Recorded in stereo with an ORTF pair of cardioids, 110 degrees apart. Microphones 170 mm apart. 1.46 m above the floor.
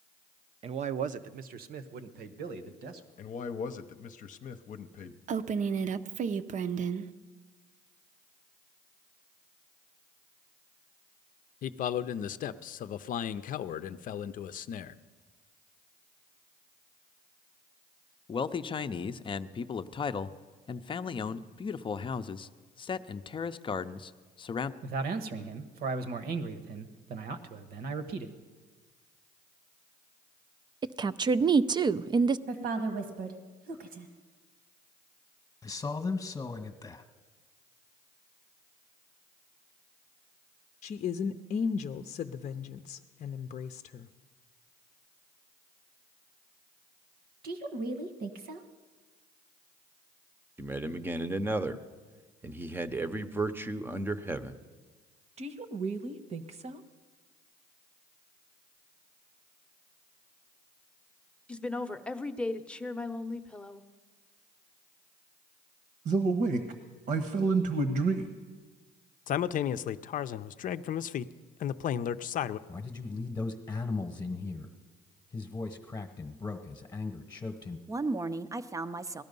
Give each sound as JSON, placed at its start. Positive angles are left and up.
{"t": 0.6, "sound": "a man speaking", "azimuth_deg": -35, "distance_m": 0.6}
{"t": 3.2, "sound": "a man speaking", "azimuth_deg": 50, "distance_m": 0.8}
{"t": 5.3, "sound": "a woman speaking", "azimuth_deg": -45, "distance_m": 0.8}
{"t": 11.6, "sound": "a man speaking", "azimuth_deg": 55, "distance_m": 0.6}
{"t": 18.3, "sound": "a man speaking", "azimuth_deg": 30, "distance_m": 0.6}
{"t": 24.8, "sound": "a man speaking", "azimuth_deg": -65, "distance_m": 1.3}
{"t": 30.8, "sound": "a woman speaking", "azimuth_deg": -25, "distance_m": 0.5}
{"t": 32.5, "sound": "a woman speaking", "azimuth_deg": -70, "distance_m": 1.6}
{"t": 35.6, "sound": "a man speaking", "azimuth_deg": 20, "distance_m": 1.3}
{"t": 40.8, "sound": "a woman speaking", "azimuth_deg": 45, "distance_m": 0.7}
{"t": 47.4, "sound": "a woman speaking", "azimuth_deg": -65, "distance_m": 1.5}
{"t": 50.6, "sound": "a man speaking", "azimuth_deg": -15, "distance_m": 0.8}
{"t": 55.4, "sound": "a woman speaking", "azimuth_deg": -40, "distance_m": 1.1}
{"t": 61.5, "sound": "a woman speaking", "azimuth_deg": 5, "distance_m": 0.9}
{"t": 66.0, "sound": "a man speaking", "azimuth_deg": -60, "distance_m": 1.3}
{"t": 69.3, "sound": "a man speaking", "azimuth_deg": 50, "distance_m": 0.6}
{"t": 72.7, "sound": "a man speaking", "azimuth_deg": 25, "distance_m": 1.2}
{"t": 77.9, "sound": "a woman speaking", "azimuth_deg": -20, "distance_m": 0.6}